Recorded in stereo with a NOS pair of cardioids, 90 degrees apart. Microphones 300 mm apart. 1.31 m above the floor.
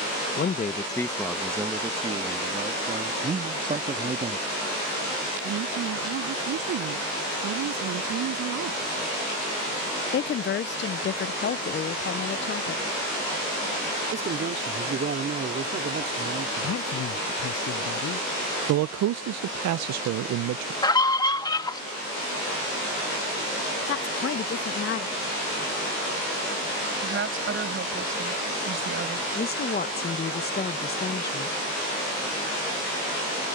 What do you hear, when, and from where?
0.4 s a man speaking: 40° left; by 3.1 s 35° right
3.2 s a man speaking: 25° right
5.4 s a woman speaking: 70° right
10.1 s a woman speaking: 40° left
14.1 s a man speaking: 40° right
16.6 s a man speaking: 60° left
18.7 s a man speaking: 65° right
20.8 s a scream: 15° left
23.9 s a woman speaking: 45° left
27.0 s a woman speaking: 40° right
29.4 s a woman speaking: 35° left